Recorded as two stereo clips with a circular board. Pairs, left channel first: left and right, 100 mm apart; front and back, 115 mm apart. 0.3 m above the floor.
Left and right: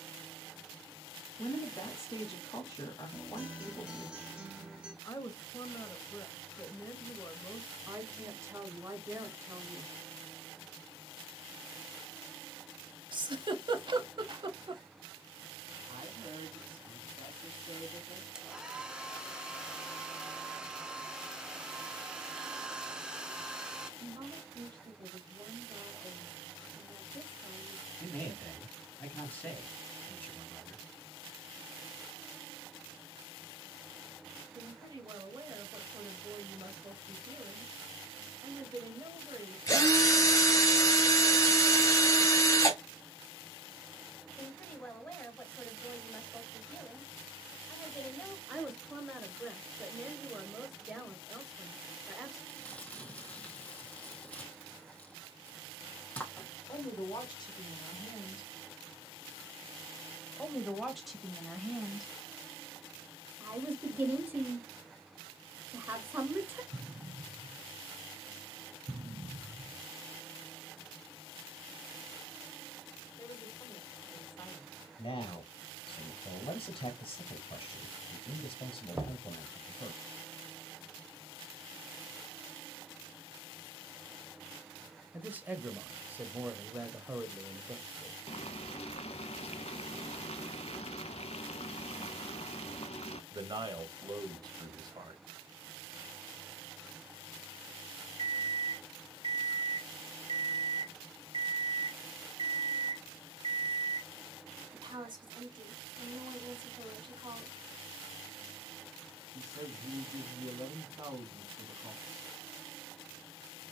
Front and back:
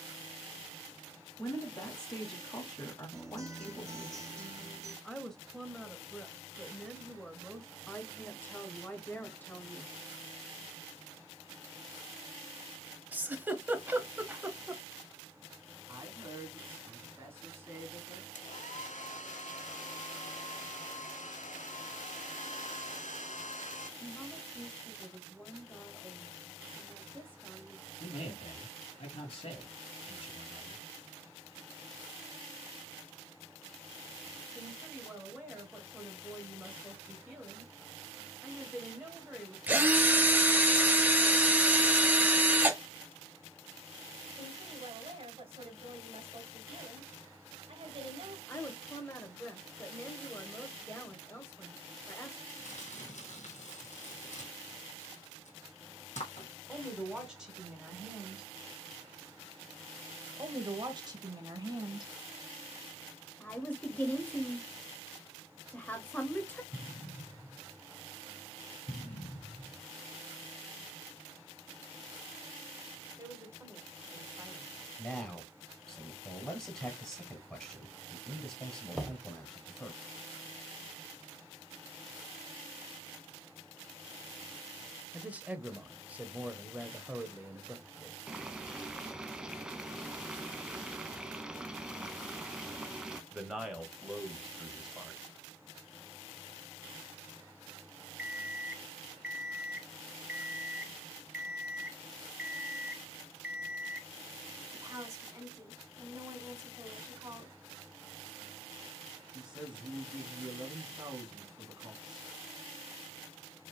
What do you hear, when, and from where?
1.4 s a woman speaking: 45° left, 1.7 m
3.1 s a guitar: 160° right, 1.6 m
5.0 s a woman speaking: 85° left, 1.2 m
7.9 s a woman speaking: 60° right, 1.0 m
13.1 s a giggle: 110° right, 0.7 m
15.9 s a woman speaking: 115° right, 2.5 m
18.4 s a hair dryer: 10° right, 0.7 m
24.0 s a woman speaking: 75° right, 1.3 m
28.0 s a man speaking: 20° left, 2 m
34.5 s a woman speaking: 110° right, 1.8 m
39.7 s a drill: 115° left, 1.1 m
44.4 s a woman speaking: 165° left, 1.8 m
48.5 s a woman speaking: 10° right, 1.3 m
52.5 s crumpling: 10° left, 1.8 m
56.7 s a woman speaking: 95° left, 1.5 m
60.4 s a woman speaking: straight behind, 1.0 m
63.4 s a woman speaking: 55° right, 0.9 m
66.7 s an explosion: 30° right, 0.5 m
73.2 s a woman speaking: 135° left, 1.6 m
75.0 s a man speaking: 75° left, 1.7 m
78.9 s knocking: 105° right, 0.9 m
85.1 s a man speaking: 125° right, 0.9 m
88.3 s boiling: 95° left, 0.5 m
93.3 s a man speaking: 95° right, 1.4 m
98.2 s an alarm clock: 100° right, 1.5 m
104.6 s a woman speaking: 120° right, 2.5 m
109.3 s a man speaking: 135° right, 2 m